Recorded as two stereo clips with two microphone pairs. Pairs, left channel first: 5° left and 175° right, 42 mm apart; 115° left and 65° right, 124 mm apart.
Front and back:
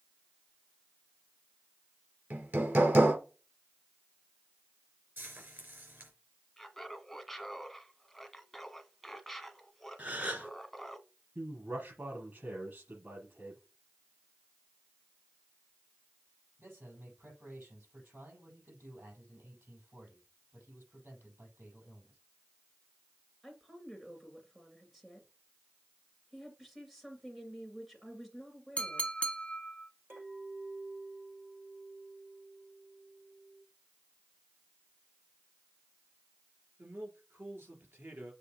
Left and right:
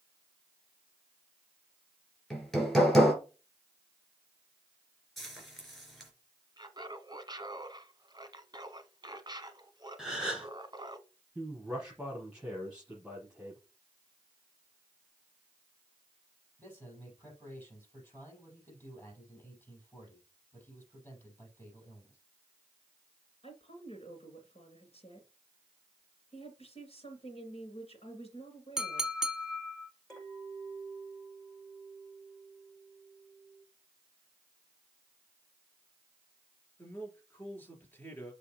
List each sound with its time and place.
2.3 s hammering: 155° right, 2.5 m
5.2 s frying: 155° right, 3.5 m
6.6 s laughter: 75° right, 1.2 m
10.0 s a gasp: 145° right, 3 m
11.3 s a man speaking: 145° right, 4.5 m
16.6 s a man speaking: 165° right, 6 m
23.4 s a woman speaking: 100° left, 2.5 m
28.8 s a clink: 20° left, 0.8 m
30.1 s a clink: 155° right, 5 m
36.8 s a man speaking: 170° right, 3.5 m